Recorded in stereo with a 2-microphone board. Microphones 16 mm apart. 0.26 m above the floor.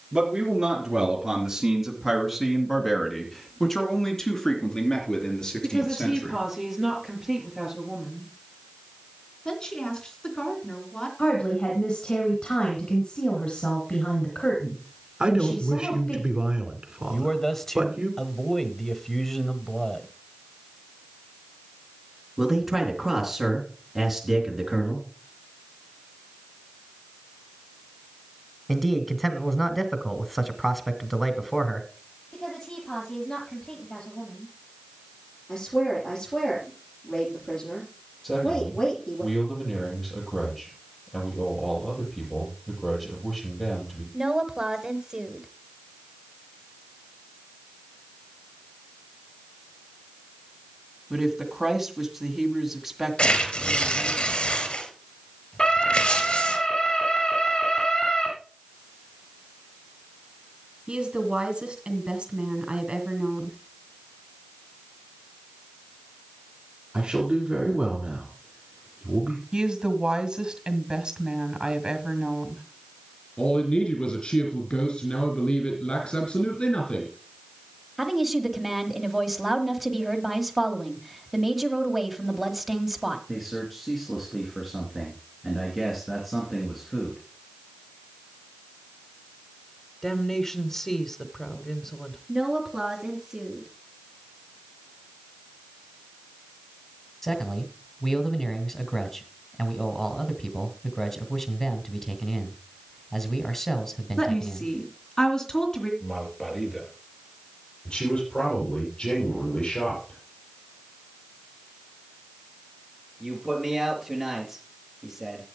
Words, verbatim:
But we will not dwell upon the scenes of piracy and barbarity, which are only too frequently met with in the sixteenth because century. Because a tea party is not complete without a woman. Then she asked the gardener what... Hardly had Miss Terry time to conceal herself behind the curtain. I don't she wish you to be violent, Father. You are thus to you... avoid the effusion of blood. Will they try to cross, sir? Asked Dick of the colonel. Indeed, contentment was not difficult with such a prospect of delight before her. Because a tea party is not complete without a woman. I swear it, I swear it, raved the prisoner. Second, wait, wait, he went. We owe the Veneerings a grudge, and we owe all other people the grudge of wishing them to be... No applause ensued. But if the Christ which the Hebrews expected... He is the wisest and best man I have ever known. I shall do very well now. He will be... He is the wisest and best man I have ever known. All it needed was a cheerful ghost, and now I believe it lacks absolutely nothing. Having issued the command in a voice loud enough to be heard by his following, the major rode away from the blood-stained spot. They searched ceaselessly for something, and I guess that something was food. Damnation seize the proud insolent. No applause ensued. Secondly, we owe the Veneerings a grudge, and we owe all other people the grudge of wishing them to be taken in, as we ourselves have been Let taken in. Let me see. I was told to read Malparida, and she was probably genuinely shocked. You put me out tonight, he said.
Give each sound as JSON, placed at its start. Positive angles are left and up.
{"t": 0.1, "sound": "a man speaking", "side_deg": -45, "distance_m": 3.0}
{"t": 5.6, "sound": "a woman speaking", "side_deg": -10, "distance_m": 6.5}
{"t": 9.4, "sound": "a woman speaking", "side_deg": 45, "distance_m": 3.5}
{"t": 11.2, "sound": "a woman speaking", "side_deg": 65, "distance_m": 2.5}
{"t": 15.2, "sound": "a man speaking", "side_deg": -55, "distance_m": 2.5}
{"t": 17.1, "sound": "a man speaking", "side_deg": 15, "distance_m": 1.0}
{"t": 22.4, "sound": "a man speaking", "side_deg": -10, "distance_m": 3.5}
{"t": 28.7, "sound": "a man speaking", "side_deg": 5, "distance_m": 1.3}
{"t": 32.3, "sound": "a woman speaking", "side_deg": 45, "distance_m": 10.0}
{"t": 35.5, "sound": "a woman speaking", "side_deg": 40, "distance_m": 9.0}
{"t": 38.2, "sound": "a man speaking", "side_deg": 10, "distance_m": 7.5}
{"t": 44.1, "sound": "a woman speaking", "side_deg": -40, "distance_m": 1.2}
{"t": 51.1, "sound": "a woman speaking", "side_deg": -15, "distance_m": 2.0}
{"t": 53.2, "sound": "tearing paper", "side_deg": 80, "distance_m": 1.7}
{"t": 55.6, "sound": "a scream", "side_deg": 50, "distance_m": 2.5}
{"t": 60.9, "sound": "a woman speaking", "side_deg": -65, "distance_m": 2.5}
{"t": 66.9, "sound": "a man speaking", "side_deg": -45, "distance_m": 2.5}
{"t": 69.5, "sound": "a woman speaking", "side_deg": -45, "distance_m": 2.0}
{"t": 73.4, "sound": "a man speaking", "side_deg": 60, "distance_m": 3.0}
{"t": 78.0, "sound": "a woman speaking", "side_deg": -5, "distance_m": 1.5}
{"t": 83.3, "sound": "a man speaking", "side_deg": 5, "distance_m": 2.5}
{"t": 90.0, "sound": "a woman speaking", "side_deg": 25, "distance_m": 1.1}
{"t": 92.3, "sound": "a woman speaking", "side_deg": -25, "distance_m": 3.0}
{"t": 97.2, "sound": "a man speaking", "side_deg": 15, "distance_m": 1.6}
{"t": 104.2, "sound": "a woman speaking", "side_deg": 35, "distance_m": 2.5}
{"t": 106.0, "sound": "a man speaking", "side_deg": 5, "distance_m": 4.0}
{"t": 107.8, "sound": "a man speaking", "side_deg": 65, "distance_m": 6.0}
{"t": 113.2, "sound": "a man speaking", "side_deg": -10, "distance_m": 4.5}